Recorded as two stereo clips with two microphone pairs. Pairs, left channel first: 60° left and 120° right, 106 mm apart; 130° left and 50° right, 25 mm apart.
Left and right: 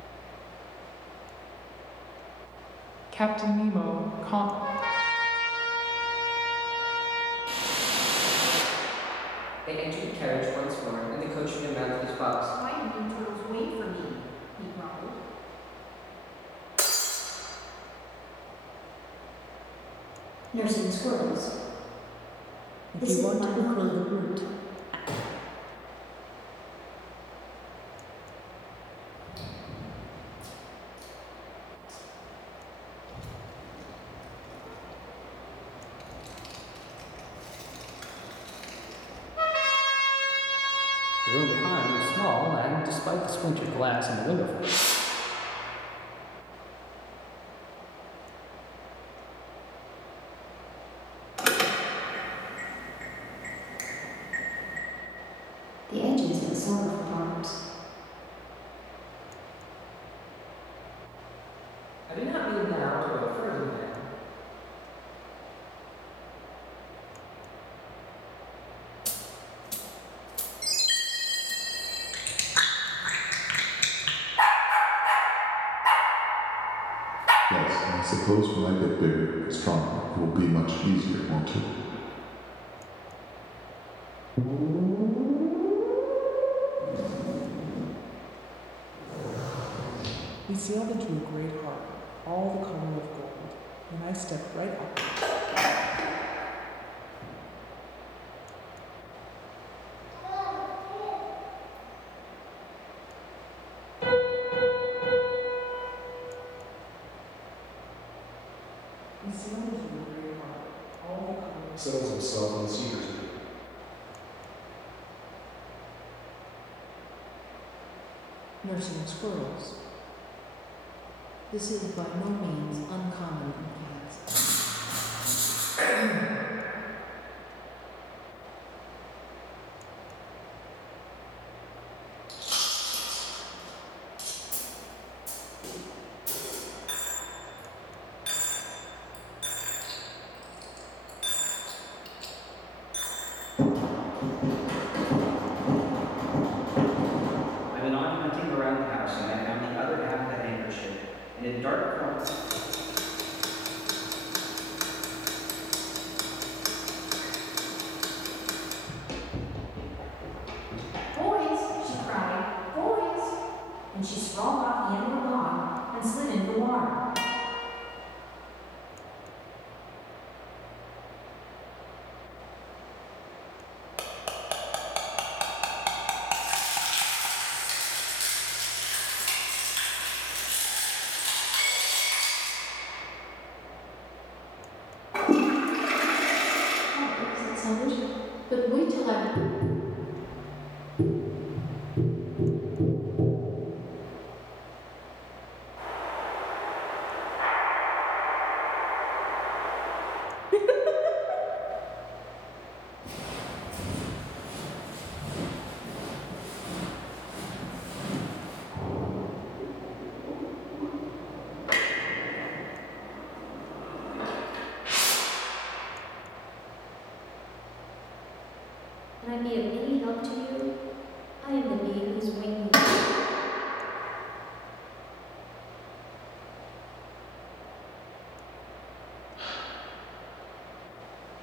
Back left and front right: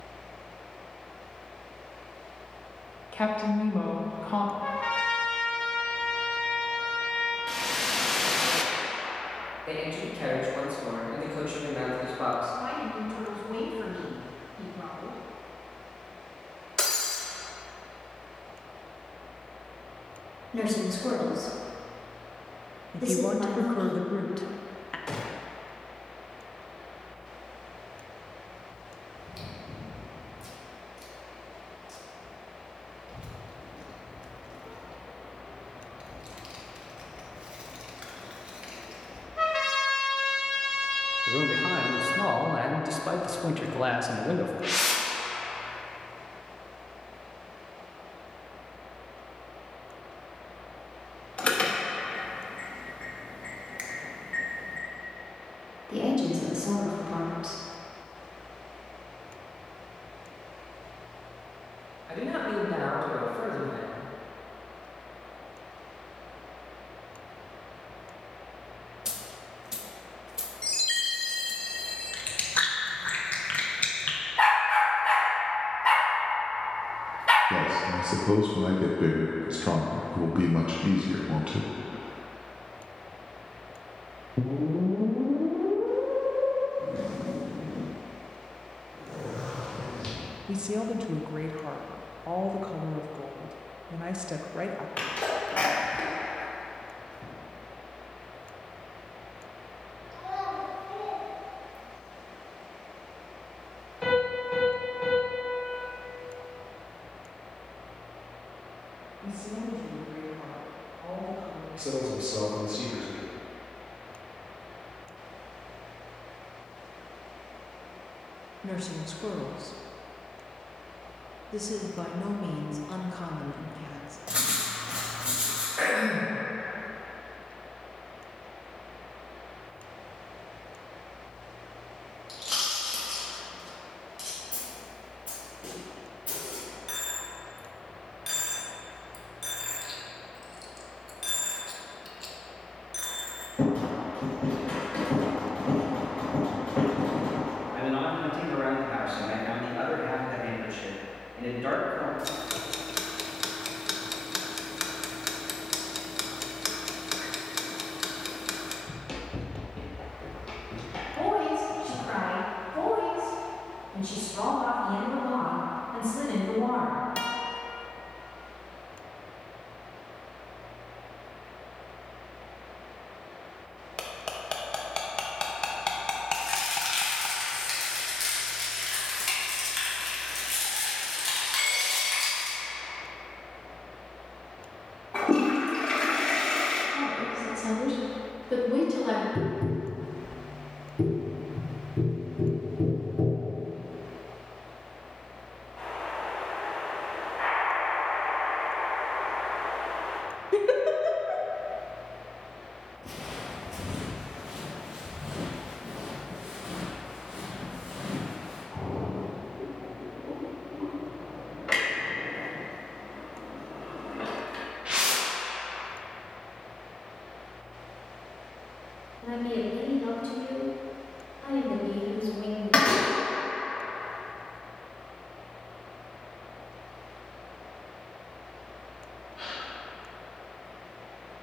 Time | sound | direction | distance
3.1 | a woman speaking | 145° left | 0.8 m
4.6 | a trumpet | 110° left | 0.9 m
7.5 | a whoosh | 150° right | 0.6 m
9.7 | a man speaking | 40° right | 1.9 m
12.6 | a woman speaking | 15° right | 1.2 m
16.8 | breaking glass | straight behind | 1.0 m
20.5 | a woman speaking | 45° left | 1.4 m
22.9 | a woman speaking | 160° right | 0.5 m
25.1 | a gunshot | 70° left | 0.7 m
29.1 | chewing | 25° left | 1.5 m
33.1 | a child speaking | 25° right | 1.0 m
39.4 | a trumpet | 20° left | 1.1 m
41.3 | a man speaking | 25° left | 0.6 m
44.6 | a whoosh | 40° left | 1.2 m
51.4 | an alarm | 145° left | 0.9 m
53.8 | a finger snap | 80° right | 0.7 m
55.9 | a woman speaking | 90° right | 1.9 m
62.1 | a man speaking | 35° left | 1.6 m
69.0 | a dropped coin | 20° right | 0.6 m
70.6 | a chime | 135° left | 1.0 m
72.1 | chewing | 130° left | 0.6 m
74.4 | a dog barking | 110° left | 1.3 m
77.5 | a man speaking | 85° right | 0.6 m
84.4 | a whoosh | 65° right | 0.5 m
86.8 | a zipper | 80° left | 1.8 m
90.5 | a woman speaking | 105° right | 0.5 m
95.0 | a sneeze | 140° left | 1.4 m
100.1 | a child speaking | 40° left | 2 m
104.0 | a piano | 45° left | 2 m
109.2 | a woman speaking | 85° right | 1.5 m
111.8 | a man speaking | 70° right | 2 m
118.6 | a woman speaking | 50° left | 0.6 m
124.3 | writing | 85° right | 1.4 m
125.8 | throat clearing | 10° right | 1.9 m
132.3 | a pop | 30° left | 1.9 m
134.5 | a snare drum | 30° right | 2 m
136.9 | a dropped coin | straight ahead | 0.8 m
143.6 | a rattle | 110° left | 1.9 m
147.7 | a man speaking | 45° right | 1.9 m
152.2 | ticking | 110° right | 0.5 m
158.9 | running footsteps | 70° left | 1.4 m
161.2 | a woman speaking | 130° left | 2.5 m
167.2 | a guitar | 155° left | 0.5 m
174.0 | cutlery clinking | 175° left | 0.7 m
176.3 | a crack | 35° left | 1.6 m
181.5 | a dropped coin | 40° left | 1.8 m
185.1 | a toilet flushing | 145° left | 1.0 m
186.9 | a woman speaking | 15° left | 2 m
189.3 | tapping | 140° right | 0.9 m
195.8 | an explosion | 80° left | 1.7 m
200.5 | a giggle | 115° left | 0.6 m
203.0 | footsteps | 125° right | 1.4 m
208.7 | a splash | 90° right | 2.0 m
211.7 | a clunk | 65° left | 1.4 m
214.8 | a whoosh | 15° right | 1.3 m
219.2 | a woman speaking | 145° left | 1.4 m
222.7 | a door slam | 95° left | 2 m
229.4 | a gasp | 40° left | 1.8 m